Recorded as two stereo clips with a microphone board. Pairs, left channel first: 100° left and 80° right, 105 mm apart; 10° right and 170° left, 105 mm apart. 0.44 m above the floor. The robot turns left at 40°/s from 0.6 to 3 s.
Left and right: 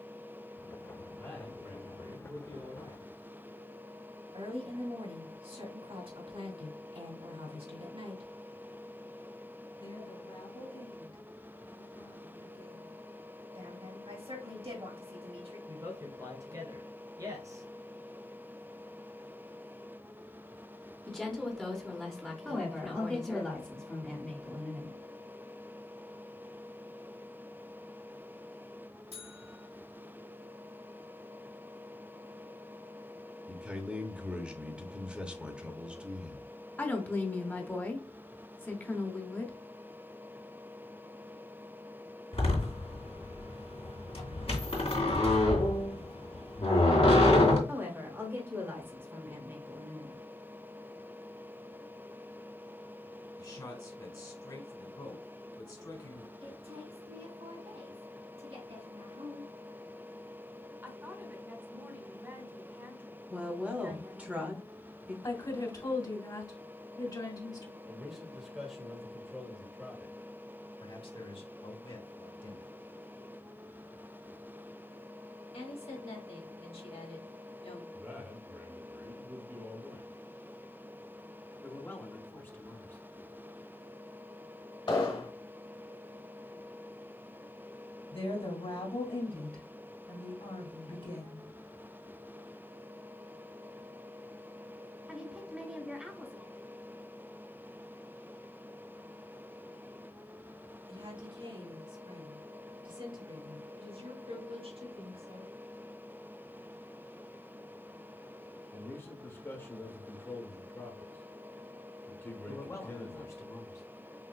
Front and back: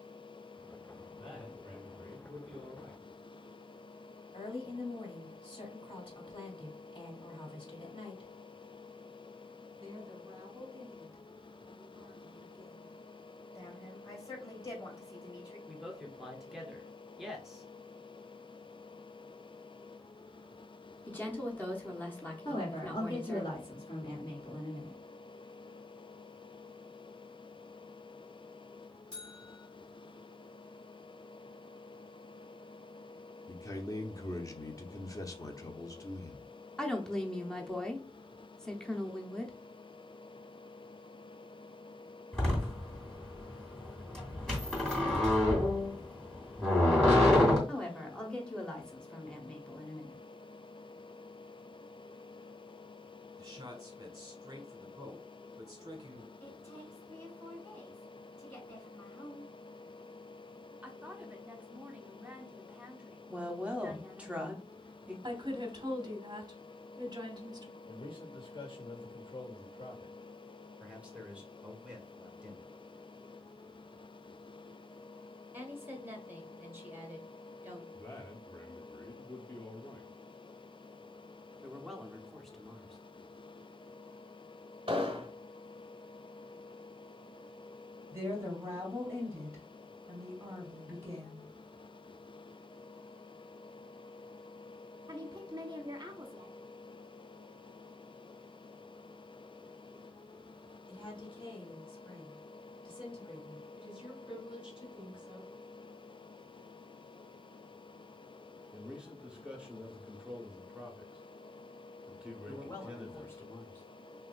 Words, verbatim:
That, Brandon Brady, would be all right. Early in the morning, certain crops are planted and were harvested at night. There the rabble ended. Downhead, I certainly did want to see Dimitri. We both replied together, yes. Be gentle with those who are less lucky. However, I'll get your license from Aunt Maple in a minute. He kindly encouraged me to confess my troubles to him. I don't blame you, my boy, said Colonel Winwood. However, I'll get you a license from Aunt Maple in a minute. The shot sped straight for the boat, but striking... It takes three or four days to get there from my home. I thought of it next morning and ran to the pantry. Well, well, Trot. I could have told you that, rejoined Mister A recent discussion of the control of the tropic. Perhaps there is a whiff of dinner. Annie said nothing, and she added, don't. That, Brandon Brady, would be all right. We were well on our course to Mars. There the rabble ended, and the army began. Have you picked many of your apples yet? It had decayed in the spring, disintegrating. It is your privilege to think so. In recent discussion of the control of the tropics, the two great contenders to Mars.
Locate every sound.
1.1 s a man speaking: 25° left, 3 m; by 3.0 s 50° right, 3 m
4.3 s a woman speaking: 50° right, 2.5 m
9.8 s a woman speaking: 115° left, 2 m
13.6 s a woman speaking: 65° right, 2.5 m
15.7 s a man speaking: 105° right, 1.6 m
21.1 s a woman speaking: 20° left, 1.1 m
22.4 s a woman speaking: 15° left, 1.5 m
29.1 s a buzzer: 55° right, 1.3 m
33.5 s a man speaking: 10° right, 0.8 m
36.8 s a woman speaking: 65° left, 0.8 m
42.3 s a door slam: 75° left, 2.5 m
47.7 s a woman speaking: 80° right, 1.1 m
53.4 s a man speaking: 130° left, 1.5 m
56.4 s a woman speaking: 75° right, 3 m
60.8 s a woman speaking: 125° right, 1.0 m
63.3 s a woman speaking: 130° right, 1.0 m
65.2 s a woman speaking: 135° left, 1.1 m
67.9 s a man speaking: 10° left, 1.6 m
70.8 s a man speaking: 90° left, 1.6 m
75.5 s a woman speaking: 105° left, 1.4 m
77.9 s a man speaking: 35° right, 0.8 m
81.6 s a man speaking: 75° left, 0.8 m
84.9 s an explosion: 135° left, 0.9 m
88.1 s a woman speaking: 105° left, 2.5 m
95.1 s a woman speaking: 160° right, 0.9 m
100.9 s a woman speaking: 45° right, 2.5 m
103.8 s a woman speaking: 50° right, 3 m
108.7 s a man speaking: 105° left, 1.1 m
112.5 s a man speaking: 50° left, 1.4 m